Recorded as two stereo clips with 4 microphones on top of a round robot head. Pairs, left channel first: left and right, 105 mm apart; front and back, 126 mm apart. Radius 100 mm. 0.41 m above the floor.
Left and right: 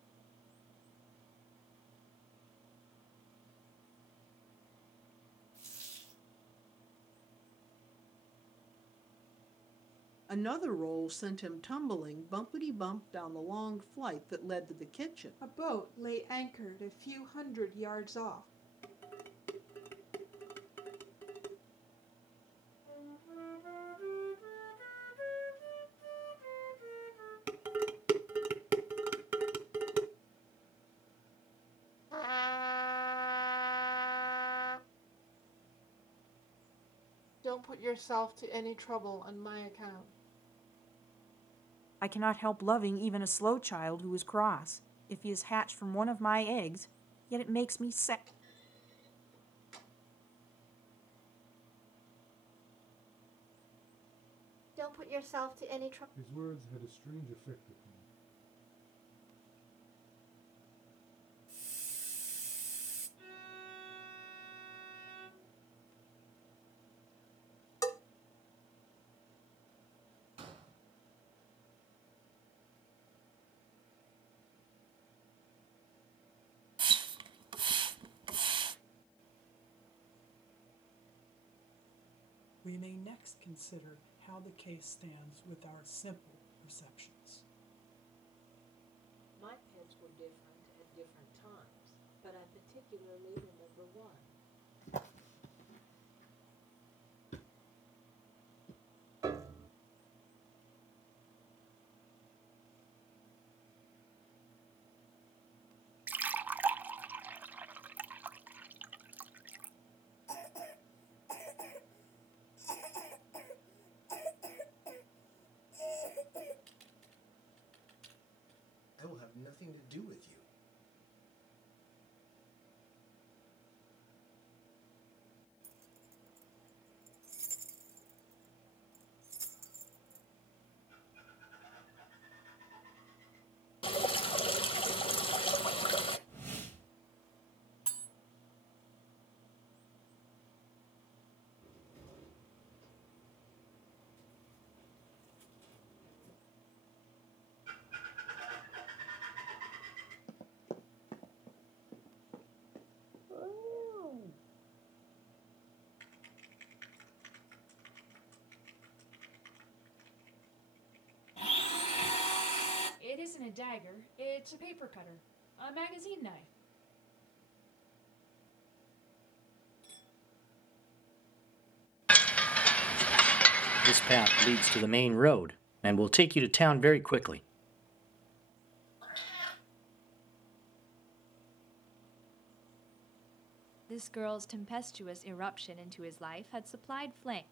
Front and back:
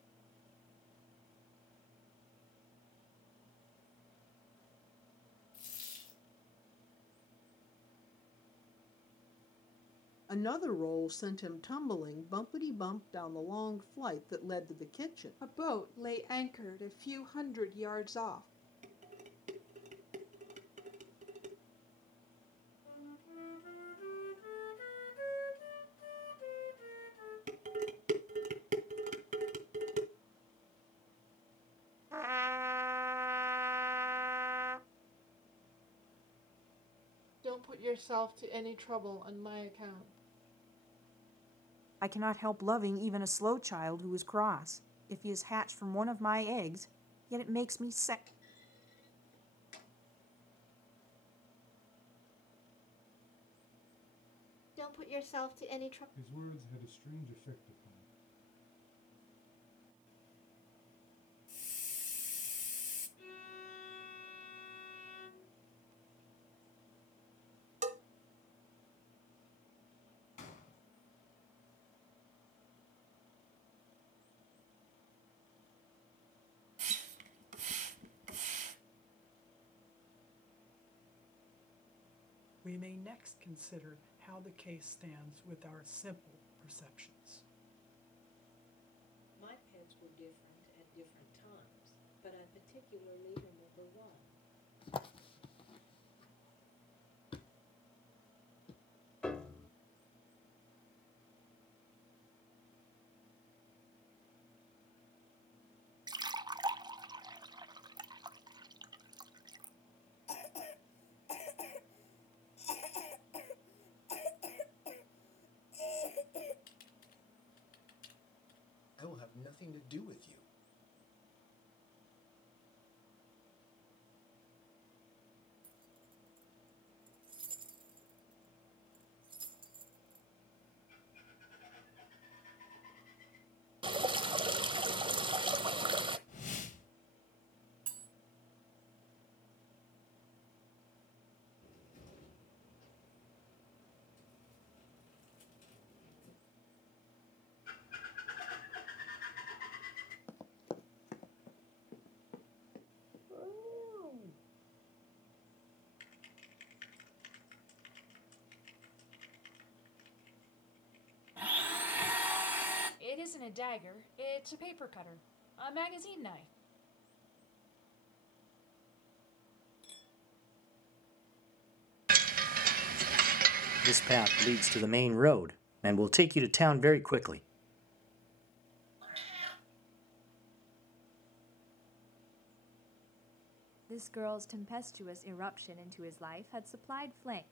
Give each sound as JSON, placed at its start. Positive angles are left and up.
{"t": 5.5, "sound": "a dropped coin", "azimuth_deg": 15, "distance_m": 4.0}
{"t": 10.3, "sound": "a woman speaking", "azimuth_deg": -5, "distance_m": 1.1}
{"t": 15.4, "sound": "a woman speaking", "azimuth_deg": 45, "distance_m": 1.2}
{"t": 18.8, "sound": "dishes clattering", "azimuth_deg": 160, "distance_m": 1.9}
{"t": 22.9, "sound": "a flute", "azimuth_deg": 10, "distance_m": 5.5}
{"t": 27.5, "sound": "dishes clattering", "azimuth_deg": -165, "distance_m": 1.7}
{"t": 32.1, "sound": "a trumpet", "azimuth_deg": 115, "distance_m": 0.7}
{"t": 37.4, "sound": "a woman speaking", "azimuth_deg": 135, "distance_m": 2.0}
{"t": 42.0, "sound": "a woman speaking", "azimuth_deg": 135, "distance_m": 0.8}
{"t": 48.3, "sound": "a clunk", "azimuth_deg": 0, "distance_m": 6.5}
{"t": 54.8, "sound": "a woman speaking", "azimuth_deg": -25, "distance_m": 1.7}
{"t": 56.1, "sound": "a man speaking", "azimuth_deg": -10, "distance_m": 7.0}
{"t": 61.5, "sound": "a hiss", "azimuth_deg": 5, "distance_m": 8.0}
{"t": 63.2, "sound": "a violin", "azimuth_deg": 0, "distance_m": 5.5}
{"t": 67.8, "sound": "a bell", "azimuth_deg": 150, "distance_m": 1.7}
{"t": 70.4, "sound": "a gunshot", "azimuth_deg": -35, "distance_m": 2.0}
{"t": 76.8, "sound": "a splash", "azimuth_deg": -140, "distance_m": 1.0}
{"t": 82.6, "sound": "a man speaking", "azimuth_deg": 100, "distance_m": 2.0}
{"t": 89.4, "sound": "a woman speaking", "azimuth_deg": 10, "distance_m": 8.5}
{"t": 93.4, "sound": "a thud", "azimuth_deg": 45, "distance_m": 1.2}
{"t": 99.2, "sound": "a piano", "azimuth_deg": -75, "distance_m": 1.3}
{"t": 106.1, "sound": "a splash", "azimuth_deg": -155, "distance_m": 0.7}
{"t": 110.3, "sound": "a cough", "azimuth_deg": 25, "distance_m": 1.3}
{"t": 116.7, "sound": "typing on a keyboard", "azimuth_deg": 0, "distance_m": 3.0}
{"t": 119.0, "sound": "a man speaking", "azimuth_deg": 45, "distance_m": 2.5}
{"t": 125.6, "sound": "keys jangling", "azimuth_deg": -150, "distance_m": 1.0}
{"t": 130.9, "sound": "a squeak", "azimuth_deg": 15, "distance_m": 7.0}
{"t": 133.8, "sound": "dripping", "azimuth_deg": 130, "distance_m": 1.0}
{"t": 136.3, "sound": "a whoosh", "azimuth_deg": 15, "distance_m": 1.4}
{"t": 137.9, "sound": "cutlery clinking", "azimuth_deg": 175, "distance_m": 2.5}
{"t": 141.6, "sound": "a cupboard door", "azimuth_deg": 10, "distance_m": 5.0}
{"t": 147.7, "sound": "a squeak", "azimuth_deg": -30, "distance_m": 1.4}
{"t": 150.3, "sound": "running footsteps", "azimuth_deg": 75, "distance_m": 0.8}
{"t": 153.3, "sound": "a cat meowing", "azimuth_deg": -125, "distance_m": 0.9}
{"t": 156.0, "sound": "typing on a keyboard", "azimuth_deg": 15, "distance_m": 6.0}
{"t": 161.4, "sound": "a blender", "azimuth_deg": 105, "distance_m": 3.5}
{"t": 163.0, "sound": "a woman speaking", "azimuth_deg": 45, "distance_m": 1.9}
{"t": 169.8, "sound": "a clink", "azimuth_deg": 45, "distance_m": 4.0}
{"t": 172.1, "sound": "a chime", "azimuth_deg": 170, "distance_m": 0.5}
{"t": 173.8, "sound": "a man speaking", "azimuth_deg": 145, "distance_m": 0.8}
{"t": 179.0, "sound": "a cat meowing", "azimuth_deg": 135, "distance_m": 1.7}
{"t": 183.9, "sound": "a woman speaking", "azimuth_deg": 170, "distance_m": 0.8}